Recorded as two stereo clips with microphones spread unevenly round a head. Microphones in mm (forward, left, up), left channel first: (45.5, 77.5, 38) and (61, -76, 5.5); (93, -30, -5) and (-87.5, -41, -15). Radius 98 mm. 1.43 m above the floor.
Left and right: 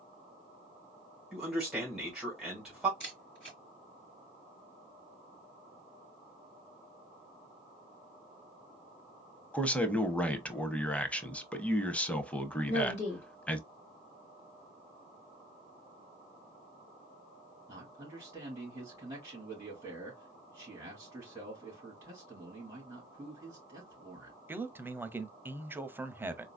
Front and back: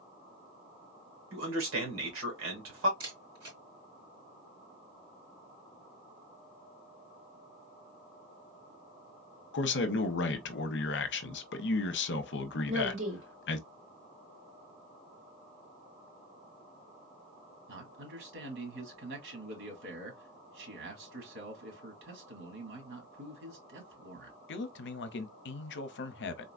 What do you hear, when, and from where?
1.3 s a man speaking: 170° right, 1.7 m
3.0 s a camera shutter: 150° left, 3 m
9.5 s a man speaking: 20° left, 0.7 m
12.6 s a woman speaking: 150° left, 2.5 m
17.7 s a man speaking: 165° right, 1.8 m
24.5 s a man speaking: 15° right, 0.6 m